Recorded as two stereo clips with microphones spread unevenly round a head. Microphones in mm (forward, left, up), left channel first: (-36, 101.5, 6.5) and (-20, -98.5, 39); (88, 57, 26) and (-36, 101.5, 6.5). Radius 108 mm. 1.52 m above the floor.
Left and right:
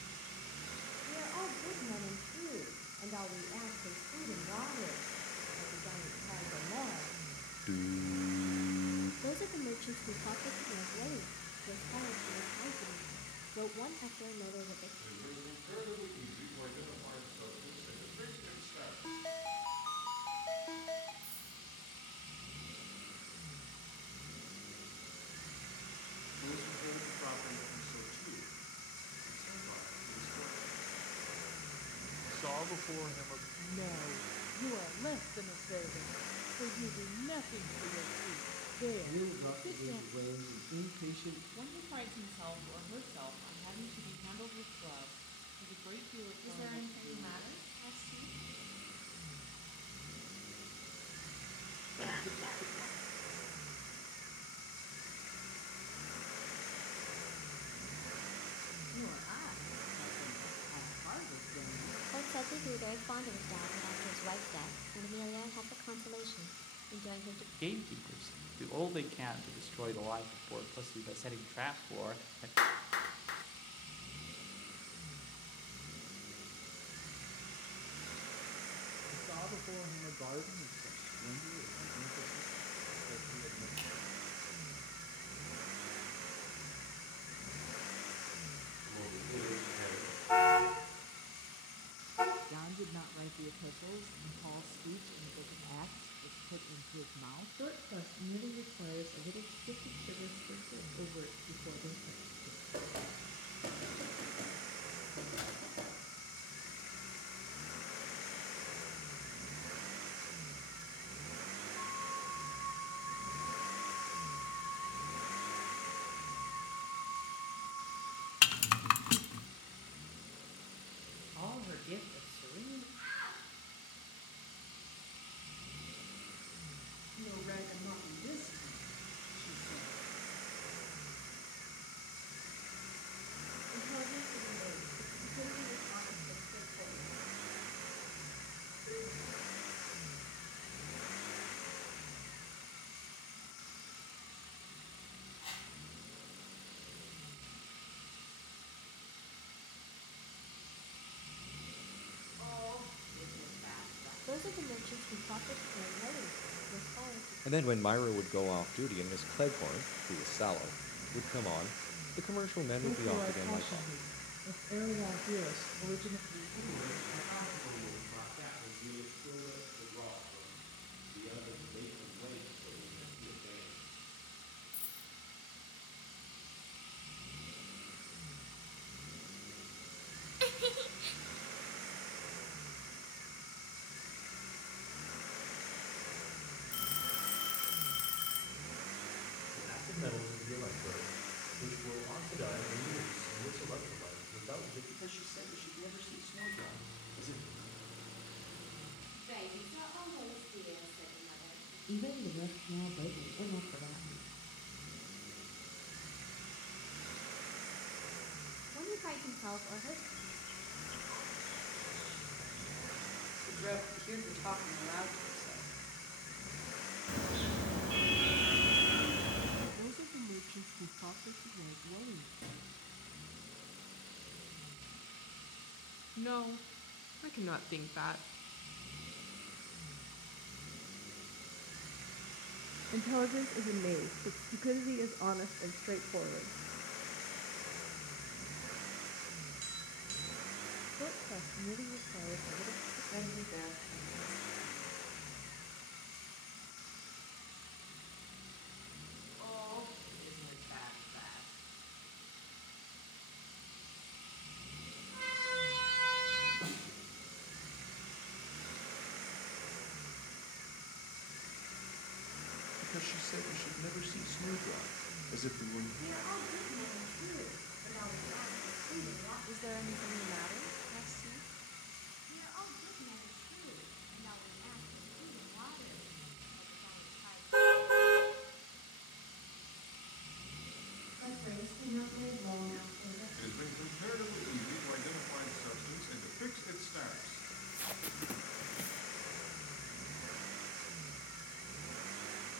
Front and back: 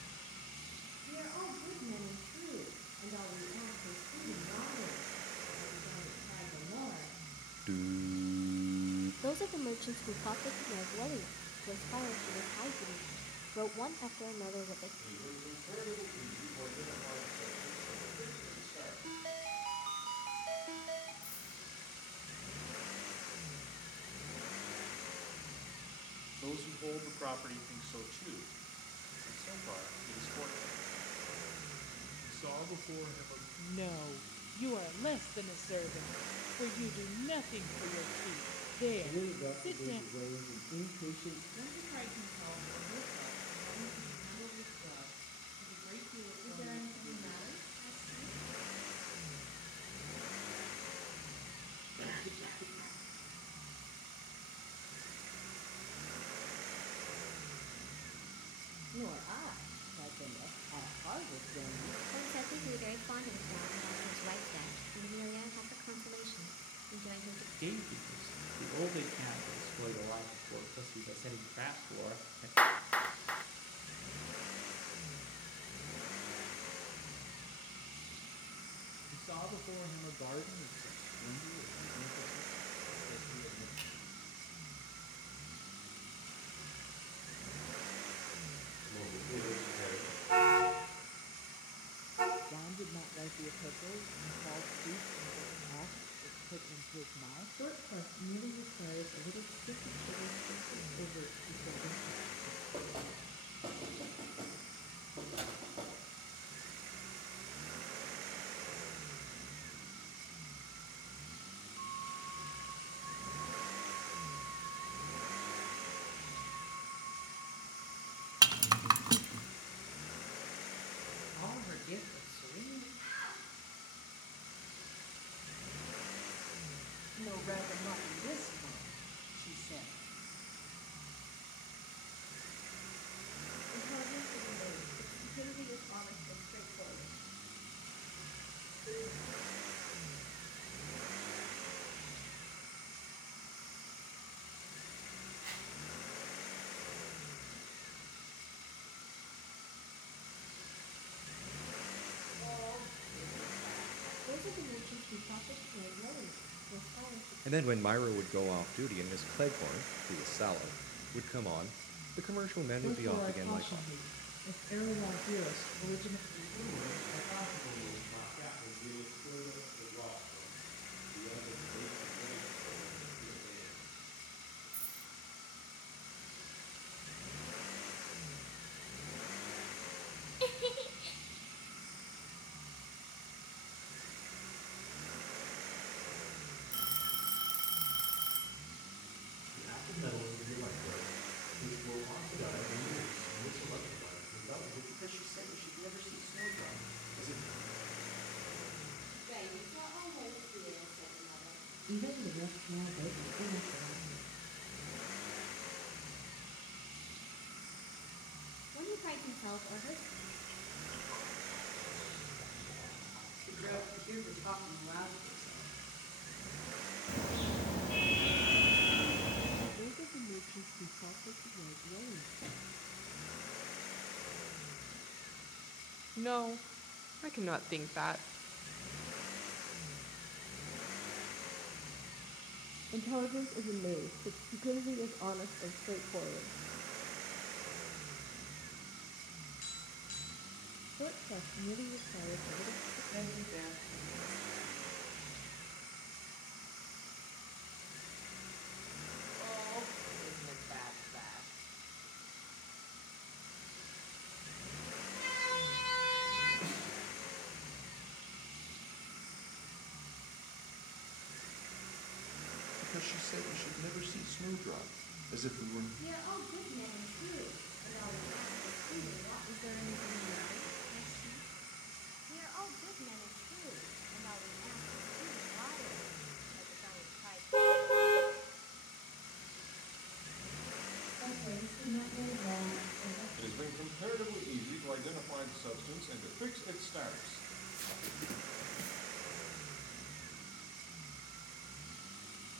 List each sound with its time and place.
1.1 s a woman speaking: 170° right, 1.8 m
7.7 s singing: 140° left, 0.7 m
9.2 s a woman speaking: 45° left, 1.0 m
15.0 s a man speaking: 115° right, 7.5 m
19.0 s a ringtone: 175° left, 1.3 m
21.2 s a dropped coin: 35° right, 6.5 m
26.4 s a man speaking: 70° left, 3 m
32.2 s a man speaking: straight behind, 1.3 m
33.6 s a woman speaking: 20° left, 0.6 m
39.0 s a man speaking: 75° right, 1.6 m
41.5 s a woman speaking: 150° right, 2 m
46.4 s a woman speaking: 80° right, 2.5 m
52.0 s a cough: 175° right, 1.2 m
58.9 s a woman speaking: 120° left, 1.1 m
62.1 s a woman speaking: 165° left, 1.2 m
67.5 s a man speaking: 175° right, 1.5 m
72.6 s a clap: 50° left, 0.7 m
79.1 s a man speaking: 15° right, 1.0 m
83.8 s a finger snap: 145° right, 5 m
88.9 s a man speaking: 70° right, 4.5 m
90.3 s a car horn: straight behind, 5.5 m
92.5 s a woman speaking: 85° right, 0.5 m
97.6 s a woman speaking: 35° right, 1.0 m
102.7 s knocking: 130° right, 3.5 m
105.4 s a gunshot: 115° left, 3 m
111.8 s a flute: straight behind, 3 m
118.4 s a rattle: 95° left, 0.7 m
121.3 s a man speaking: 25° right, 1.8 m
123.0 s a shout: 85° right, 8.5 m
127.2 s a woman speaking: 50° left, 2.5 m
133.7 s a woman speaking: 40° right, 2 m
138.9 s a cowbell: 115° right, 7.5 m
145.4 s a whoosh: 160° left, 3.5 m
152.4 s a woman speaking: 55° right, 3.5 m
154.3 s a woman speaking: 155° right, 1.8 m
157.4 s a man speaking: 160° left, 0.6 m
162.8 s a woman speaking: 15° right, 1.3 m
166.3 s a man speaking: 80° right, 8 m
168.1 s a man speaking: 50° right, 5.5 m
174.7 s a dropped coin: 135° left, 1.0 m
180.4 s a giggle: 70° right, 0.7 m
186.7 s a phone ringing: 95° left, 0.8 m
189.5 s a man speaking: 165° right, 8 m
194.9 s a man speaking: 150° left, 4.5 m
196.4 s a microwave: 35° right, 3.5 m
199.2 s a woman speaking: 135° right, 5.5 m
201.9 s a woman speaking: 150° left, 1.7 m
208.7 s a woman speaking: straight ahead, 1.6 m
210.2 s chewing: 150° right, 6 m
213.5 s a woman speaking: 175° right, 4 m
217.1 s a car horn: 55° right, 4 m
219.8 s a woman speaking: 70° right, 0.6 m
222.4 s a thud: 125° right, 8 m
226.2 s a woman speaking: 70° left, 0.8 m
232.9 s a woman speaking: 130° right, 0.6 m
239.6 s tapping: 60° right, 4.5 m
241.0 s a woman speaking: 10° left, 0.7 m
243.1 s a woman speaking: 170° left, 3.5 m
249.4 s a woman speaking: 105° left, 3.5 m
255.1 s a siren: 65° right, 9.5 m; by 256.5 s 60° right, 10.5 m
256.6 s a snare drum: 150° right, 6 m
262.8 s a man speaking: 145° left, 1.9 m
266.0 s a woman speaking: 45° right, 3 m
269.5 s a woman speaking: 155° right, 0.9 m
272.3 s a woman speaking: 80° left, 2.5 m
277.5 s a car horn: 85° right, 3.5 m
281.2 s a woman speaking: 95° right, 8.5 m
283.4 s a man speaking: 110° left, 3 m
287.5 s tape being pulled: 165° right, 1.0 m